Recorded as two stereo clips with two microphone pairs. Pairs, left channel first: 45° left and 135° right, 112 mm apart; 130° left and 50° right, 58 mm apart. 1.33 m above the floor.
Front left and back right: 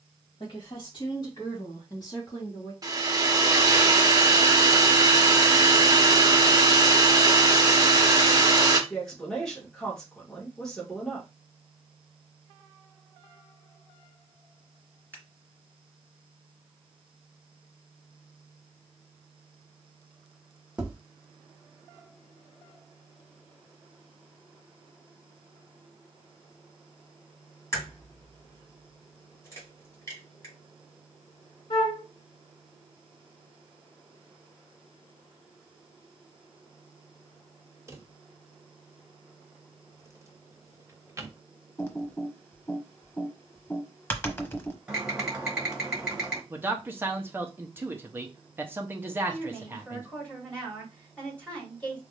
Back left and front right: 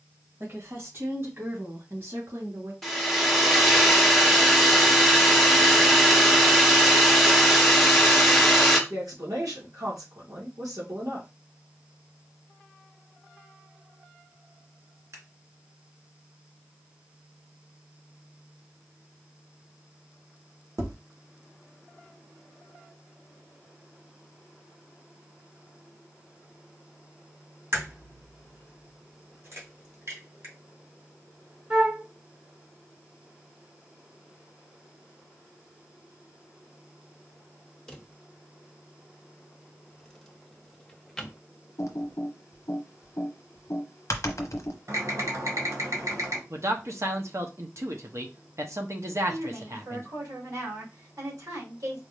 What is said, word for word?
like a festooned girdle encircling the wick. The explanation, consequently, was simple enough. But Doctor Silence felt intuitively that something disastrous had happened. For a quarter of an hour, and at time gazed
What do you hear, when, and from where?
0.4 s a woman speaking: straight ahead, 1.9 m; by 2.7 s 5° right, 3 m
2.8 s a hair dryer: 140° right, 0.9 m
8.9 s a woman speaking: 40° right, 1.8 m
15.1 s scissors: 25° right, 2.5 m
20.8 s tapping: 55° right, 1.4 m
27.7 s a crack: 20° right, 2.5 m
31.7 s a flute: 10° left, 1.5 m
37.9 s a drawer: 155° right, 0.7 m
41.8 s typing on a keyboard: 110° left, 0.9 m
44.9 s typing on a keyboard: 55° right, 1.9 m
46.5 s a man speaking: 70° right, 0.9 m
49.3 s a woman speaking: 35° right, 3 m